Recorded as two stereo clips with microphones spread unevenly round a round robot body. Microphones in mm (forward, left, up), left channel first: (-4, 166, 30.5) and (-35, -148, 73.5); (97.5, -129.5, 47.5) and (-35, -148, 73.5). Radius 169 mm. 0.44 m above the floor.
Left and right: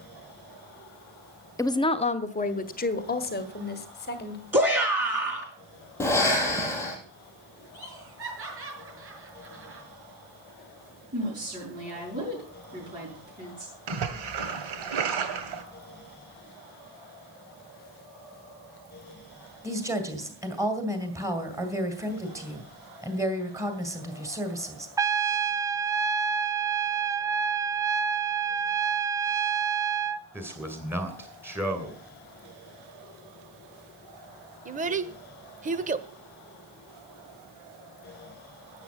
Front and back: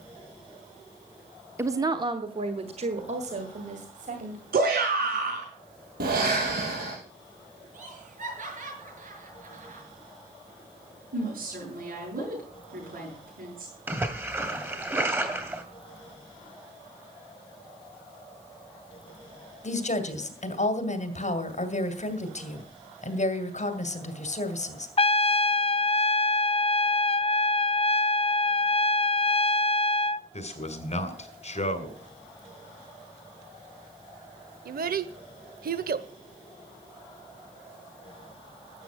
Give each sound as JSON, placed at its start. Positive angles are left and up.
{"t": 1.6, "sound": "a woman speaking", "azimuth_deg": 115, "distance_m": 0.8}
{"t": 4.5, "sound": "a shout", "azimuth_deg": 180, "distance_m": 6.5}
{"t": 6.0, "sound": "breathing", "azimuth_deg": 170, "distance_m": 3.0}
{"t": 7.7, "sound": "laughter", "azimuth_deg": -150, "distance_m": 7.0}
{"t": 11.1, "sound": "a woman speaking", "azimuth_deg": -165, "distance_m": 8.0}
{"t": 13.9, "sound": "a splash", "azimuth_deg": -95, "distance_m": 2.5}
{"t": 19.6, "sound": "a woman speaking", "azimuth_deg": -10, "distance_m": 2.0}
{"t": 25.0, "sound": "a trumpet", "azimuth_deg": -10, "distance_m": 0.6}
{"t": 30.3, "sound": "a man speaking", "azimuth_deg": -10, "distance_m": 2.5}
{"t": 34.6, "sound": "a child speaking", "azimuth_deg": -165, "distance_m": 0.9}